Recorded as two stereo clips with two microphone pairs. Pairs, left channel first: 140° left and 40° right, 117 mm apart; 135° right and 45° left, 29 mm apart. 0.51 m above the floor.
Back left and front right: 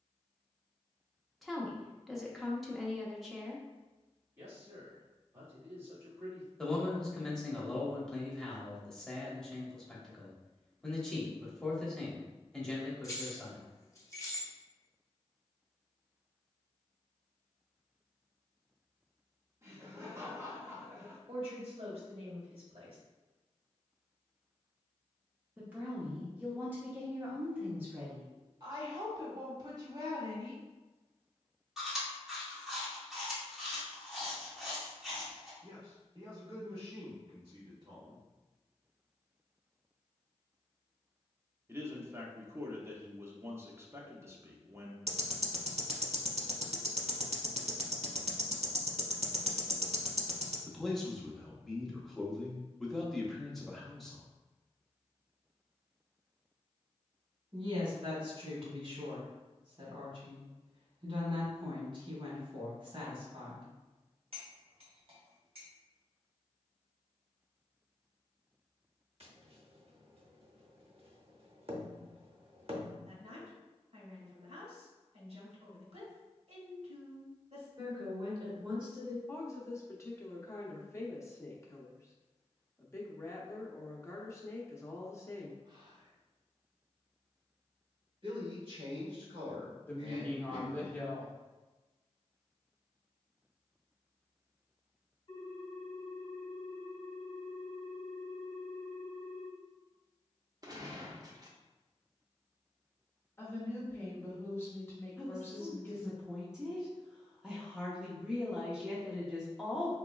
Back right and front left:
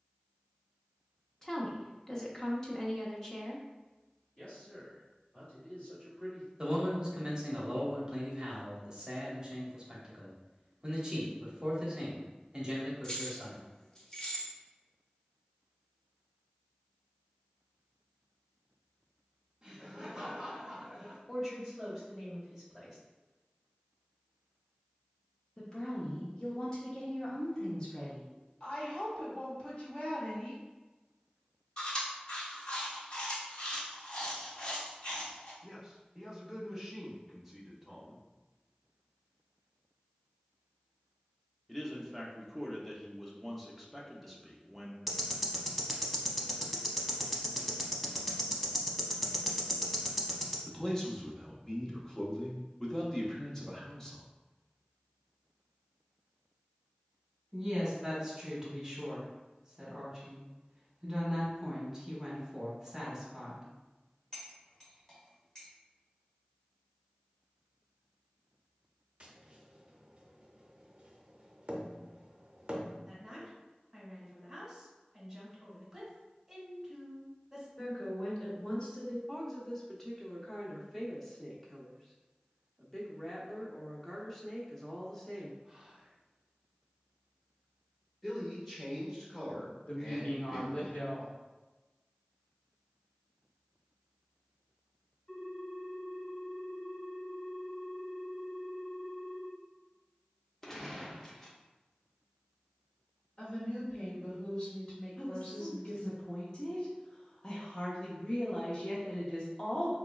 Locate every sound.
1.4 s a woman speaking: 135° right, 0.7 m
4.4 s a man speaking: 100° right, 1.5 m
6.6 s a man speaking: 65° left, 1.0 m
13.0 s keys jangling: 175° left, 0.7 m
19.6 s laughter: straight ahead, 0.9 m
21.3 s a woman speaking: 50° right, 2.0 m
25.6 s a woman speaking: 105° right, 0.7 m
28.6 s a woman speaking: 90° right, 1.8 m
31.8 s chewing: 125° right, 1.0 m
35.6 s a man speaking: 55° right, 1.4 m
41.7 s a man speaking: 60° right, 0.6 m
45.1 s ticking: 45° right, 0.6 m
50.7 s a man speaking: 145° right, 0.7 m
57.5 s a woman speaking: 25° right, 1.4 m
64.3 s cutlery clinking: 65° right, 1.0 m
69.2 s tapping: 10° right, 0.6 m
73.0 s a woman speaking: 35° right, 1.6 m
77.8 s a woman speaking: 85° right, 1.8 m
79.3 s a woman speaking: 155° left, 0.8 m
85.6 s whispering: 20° right, 1.1 m
88.2 s a man speaking: 55° right, 1.7 m
89.9 s a woman speaking: 155° right, 1.0 m
95.3 s a ringtone: straight behind, 1.2 m
100.6 s a gunshot: 75° right, 0.6 m
103.4 s a woman speaking: 165° right, 1.5 m
105.2 s a woman speaking: 120° right, 0.7 m